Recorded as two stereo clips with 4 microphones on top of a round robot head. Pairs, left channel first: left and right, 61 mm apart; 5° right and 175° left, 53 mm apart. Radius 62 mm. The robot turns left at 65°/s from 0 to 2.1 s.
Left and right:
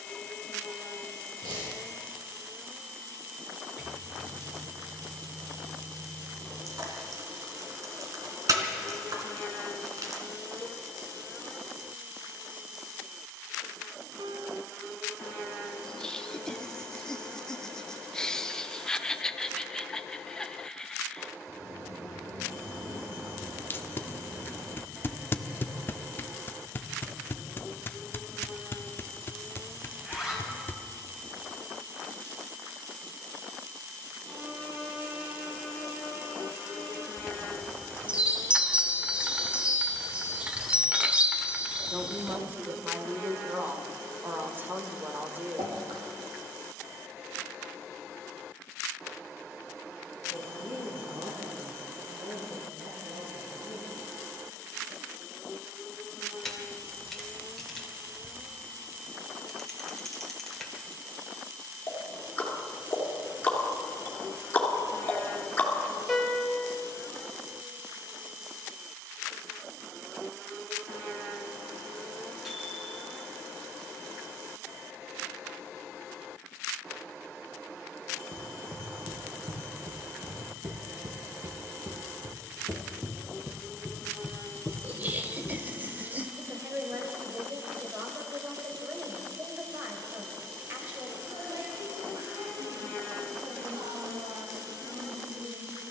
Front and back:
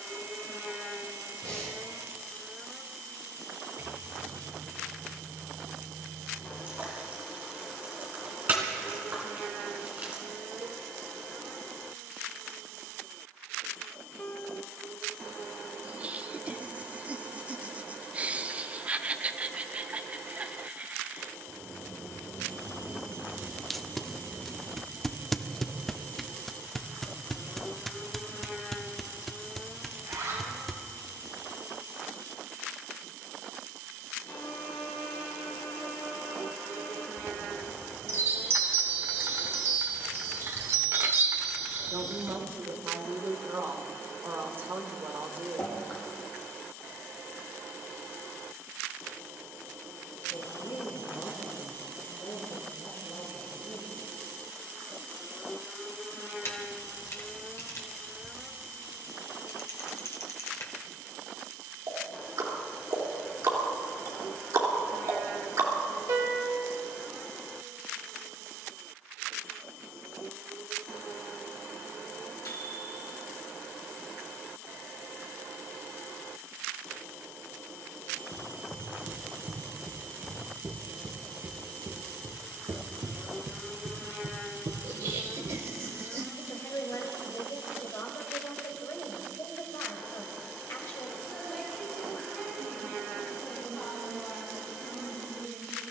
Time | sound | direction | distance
1.4 | breathing | 75° right | 3.5 m
3.8 | a microwave | 160° right | 6 m
6.7 | frying | 120° right | 2.5 m
10.6 | a cowbell | 145° left | 0.8 m
14.2 | a piano | 75° right | 0.9 m
15.8 | laughter | 155° left | 0.9 m
21.5 | a sliding door | 85° right | 5.5 m
23.7 | tape being pulled | 75° left | 0.8 m
30.0 | a zipper | 170° right | 4.5 m
34.3 | a violin | 20° right | 1.6 m
37.2 | a chime | 155° right | 1.6 m
41.9 | a woman speaking | 140° right | 1.6 m
45.6 | dripping | 70° right | 4.5 m
50.3 | a woman speaking | 45° right | 6.5 m
56.4 | a camera shutter | 5° left | 2.5 m
61.9 | ticking | 150° left | 2.5 m
66.1 | a piano | straight behind | 2.5 m
72.5 | a microwave | straight ahead | 3.5 m
78.3 | running footsteps | 110° right | 3.5 m
84.8 | laughter | 150° right | 1.7 m
86.4 | a woman speaking | 35° right | 3 m
91.3 | a woman speaking | 80° right | 7 m